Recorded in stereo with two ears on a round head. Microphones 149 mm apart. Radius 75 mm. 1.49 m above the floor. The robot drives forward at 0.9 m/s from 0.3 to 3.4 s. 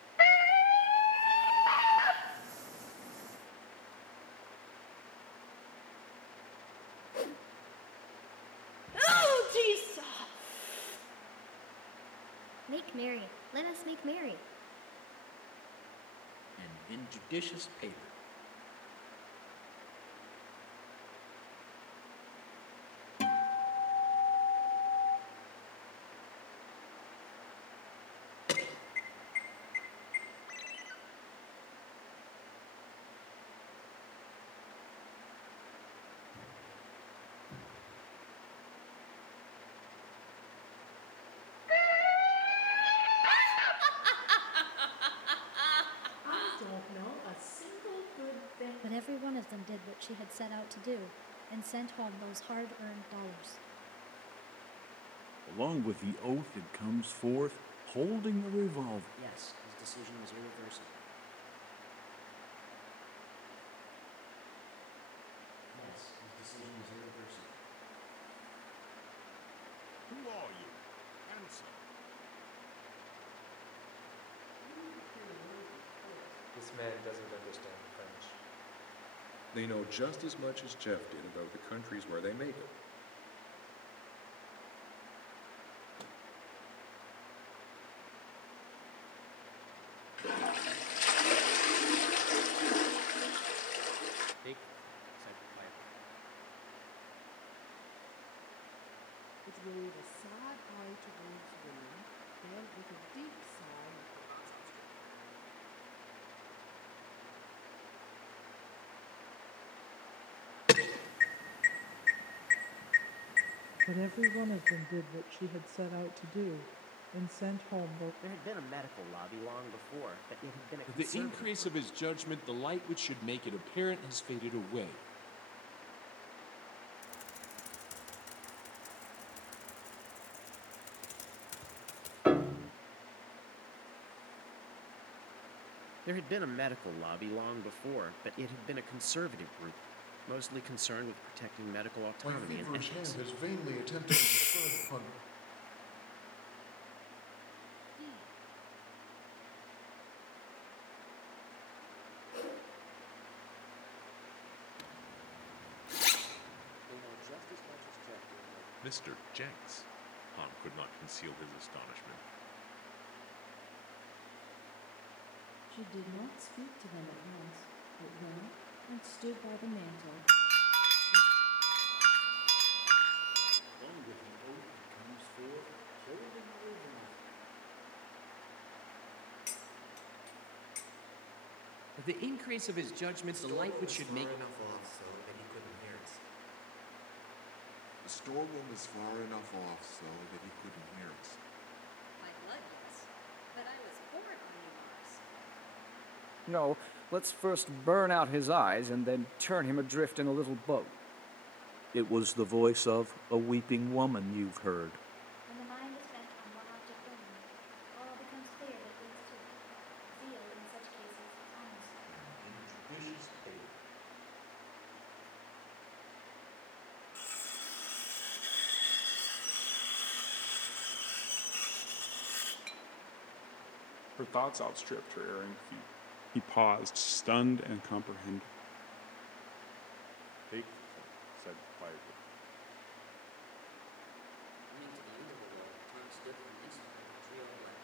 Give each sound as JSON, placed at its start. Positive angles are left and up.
{"t": 0.2, "sound": "a scream", "side_deg": 70, "distance_m": 0.7}
{"t": 7.1, "sound": "a whoosh", "side_deg": 55, "distance_m": 0.9}
{"t": 8.9, "sound": "a shout", "side_deg": 10, "distance_m": 1.5}
{"t": 12.7, "sound": "a woman speaking", "side_deg": -75, "distance_m": 2.5}
{"t": 16.6, "sound": "a man speaking", "side_deg": 65, "distance_m": 3.0}
{"t": 23.2, "sound": "a guitar", "side_deg": 40, "distance_m": 2.0}
{"t": 28.5, "sound": "an alarm", "side_deg": 75, "distance_m": 4.0}
{"t": 30.5, "sound": "a ringtone", "side_deg": 75, "distance_m": 3.0}
{"t": 36.3, "sound": "a thud", "side_deg": 20, "distance_m": 6.5}
{"t": 41.7, "sound": "a scream", "side_deg": 60, "distance_m": 2.5}
{"t": 43.3, "sound": "a giggle", "side_deg": -60, "distance_m": 2.5}
{"t": 46.2, "sound": "a woman speaking", "side_deg": 65, "distance_m": 5.5}
{"t": 48.8, "sound": "a woman speaking", "side_deg": -45, "distance_m": 1.4}
{"t": 55.5, "sound": "a man speaking", "side_deg": -15, "distance_m": 1.0}
{"t": 59.2, "sound": "a man speaking", "side_deg": -70, "distance_m": 4.0}
{"t": 65.7, "sound": "a man speaking", "side_deg": 65, "distance_m": 9.0}
{"t": 70.1, "sound": "a man speaking", "side_deg": 35, "distance_m": 1.4}
{"t": 74.6, "sound": "a woman speaking", "side_deg": 55, "distance_m": 7.5}
{"t": 76.5, "sound": "a man speaking", "side_deg": 25, "distance_m": 6.0}
{"t": 79.5, "sound": "a man speaking", "side_deg": 75, "distance_m": 3.0}
{"t": 86.0, "sound": "a microwave", "side_deg": -35, "distance_m": 1.3}
{"t": 90.2, "sound": "a toilet flushing", "side_deg": 50, "distance_m": 0.9}
{"t": 94.4, "sound": "a man speaking", "side_deg": -60, "distance_m": 1.9}
{"t": 99.5, "sound": "a woman speaking", "side_deg": 50, "distance_m": 2.0}
{"t": 104.2, "sound": "a man speaking", "side_deg": -80, "distance_m": 5.5}
{"t": 110.7, "sound": "an alarm", "side_deg": 60, "distance_m": 2.5}
{"t": 113.9, "sound": "a woman speaking", "side_deg": -45, "distance_m": 1.1}
{"t": 118.2, "sound": "a man speaking", "side_deg": -15, "distance_m": 1.5}
{"t": 120.9, "sound": "a man speaking", "side_deg": 35, "distance_m": 1.5}
{"t": 127.0, "sound": "typing on a keyboard", "side_deg": 50, "distance_m": 5.0}
{"t": 132.2, "sound": "a piano", "side_deg": -5, "distance_m": 0.6}
{"t": 136.1, "sound": "a man speaking", "side_deg": -60, "distance_m": 0.7}
{"t": 142.2, "sound": "a man speaking", "side_deg": 35, "distance_m": 5.5}
{"t": 144.1, "sound": "breathing", "side_deg": 45, "distance_m": 1.1}
{"t": 148.0, "sound": "a woman speaking", "side_deg": -30, "distance_m": 3.5}
{"t": 152.3, "sound": "a whoosh", "side_deg": 50, "distance_m": 6.0}
{"t": 154.8, "sound": "a zipper", "side_deg": 65, "distance_m": 4.0}
{"t": 156.9, "sound": "a man speaking", "side_deg": -20, "distance_m": 3.0}
{"t": 158.8, "sound": "a man speaking", "side_deg": 65, "distance_m": 1.3}
{"t": 165.7, "sound": "a woman speaking", "side_deg": 65, "distance_m": 3.5}
{"t": 170.3, "sound": "a doorbell", "side_deg": -40, "distance_m": 0.7}
{"t": 173.7, "sound": "a man speaking", "side_deg": -55, "distance_m": 4.5}
{"t": 179.5, "sound": "cutlery clinking", "side_deg": 45, "distance_m": 3.0}
{"t": 182.0, "sound": "a man speaking", "side_deg": -55, "distance_m": 2.0}
{"t": 183.3, "sound": "a man speaking", "side_deg": -75, "distance_m": 5.0}
{"t": 188.0, "sound": "a man speaking", "side_deg": 70, "distance_m": 3.5}
{"t": 192.2, "sound": "a woman speaking", "side_deg": 70, "distance_m": 4.5}
{"t": 196.5, "sound": "a man speaking", "side_deg": -10, "distance_m": 0.8}
{"t": 201.9, "sound": "a man speaking", "side_deg": -15, "distance_m": 0.5}
{"t": 205.5, "sound": "a woman speaking", "side_deg": 10, "distance_m": 8.5}
{"t": 212.1, "sound": "a man speaking", "side_deg": -20, "distance_m": 7.0}
{"t": 217.2, "sound": "cutlery clinking", "side_deg": 15, "distance_m": 2.5}
{"t": 222.7, "sound": "a clink", "side_deg": -5, "distance_m": 2.5}
{"t": 224.2, "sound": "a man speaking", "side_deg": 30, "distance_m": 2.0}
{"t": 226.3, "sound": "a man speaking", "side_deg": 45, "distance_m": 0.5}
{"t": 230.5, "sound": "a man speaking", "side_deg": -15, "distance_m": 1.6}
{"t": 234.7, "sound": "a man speaking", "side_deg": -85, "distance_m": 6.0}